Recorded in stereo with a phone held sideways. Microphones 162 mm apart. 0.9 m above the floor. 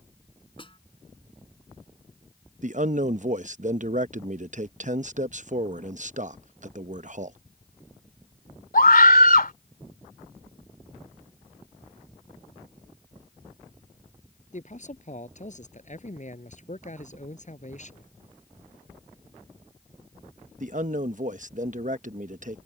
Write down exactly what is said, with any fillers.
The unknown voice then directed me to take ten steps forward and stop at the word halt. The Apostle Paul tells us that every man must work out his own salvation. The unknown voice then directed me to take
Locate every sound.
0.6 s a snare drum: 35° left (ahead or behind)
2.6 s a man speaking: 50° right (ahead or behind)
8.7 s a scream: 65° left (ahead or behind)
14.5 s a man speaking: 50° left (ahead or behind)
20.6 s a man speaking: 50° right (ahead or behind)